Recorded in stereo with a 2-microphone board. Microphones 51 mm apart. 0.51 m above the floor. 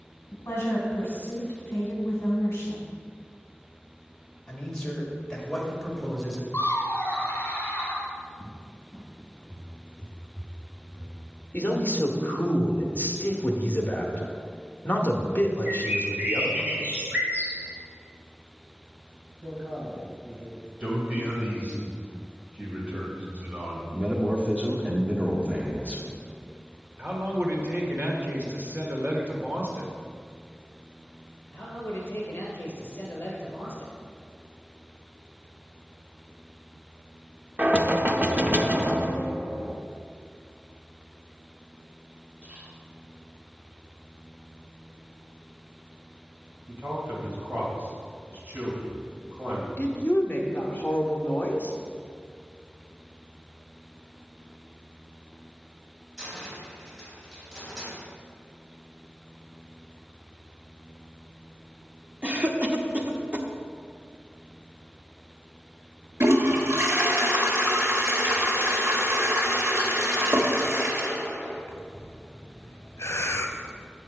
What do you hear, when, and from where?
0.3 s a woman speaking: 55° left (ahead or behind), 3 m
4.5 s a man speaking: 15° left (ahead or behind), 1.8 m
6.5 s laughter: 35° left (ahead or behind), 3 m
8.4 s a cupboard door: 10° left (ahead or behind), 2.5 m
11.5 s a man speaking: 35° left (ahead or behind), 1.2 m
15.7 s a bird: 30° right (ahead or behind), 2.5 m
19.4 s a man speaking: 40° right (ahead or behind), 2.5 m
20.8 s a man speaking: 20° right (ahead or behind), 2.5 m
23.9 s a man speaking: 25° right (ahead or behind), 1.2 m
27.0 s a man speaking: 45° right (ahead or behind), 1.6 m
31.5 s a man speaking: 55° left (ahead or behind), 2.5 m
37.6 s knocking: 30° right (ahead or behind), 0.5 m
42.4 s whispering: 35° right (ahead or behind), 1.2 m
46.7 s a man speaking: 35° right (ahead or behind), 2.5 m
49.8 s a woman speaking: 40° left (ahead or behind), 1.0 m
56.2 s a cupboard door: 5° right (ahead or behind), 3 m
62.2 s a cough: 25° right (ahead or behind), 0.8 m
66.2 s a toilet flushing: 60° right (ahead or behind), 1.3 m
71.7 s breathing: 70° left (ahead or behind), 0.7 m